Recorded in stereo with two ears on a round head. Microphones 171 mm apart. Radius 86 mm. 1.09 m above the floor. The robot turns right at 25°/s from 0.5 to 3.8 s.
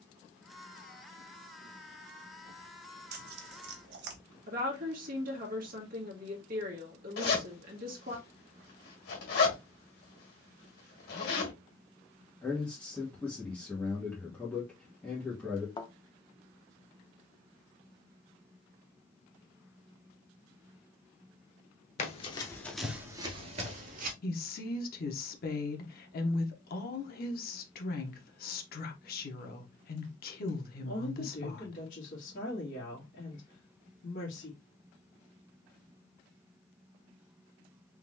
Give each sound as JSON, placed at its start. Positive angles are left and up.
{"t": 3.1, "sound": "tearing paper", "side_deg": -55, "distance_m": 0.8}
{"t": 4.5, "sound": "a woman speaking", "side_deg": -50, "distance_m": 1.3}
{"t": 7.2, "sound": "a zipper", "side_deg": 60, "distance_m": 2.0}
{"t": 12.4, "sound": "a man speaking", "side_deg": 10, "distance_m": 1.3}
{"t": 15.8, "sound": "a thud", "side_deg": 25, "distance_m": 0.8}
{"t": 22.0, "sound": "running footsteps", "side_deg": 35, "distance_m": 1.3}
{"t": 24.2, "sound": "a woman speaking", "side_deg": 50, "distance_m": 1.0}
{"t": 30.9, "sound": "a woman speaking", "side_deg": 50, "distance_m": 1.9}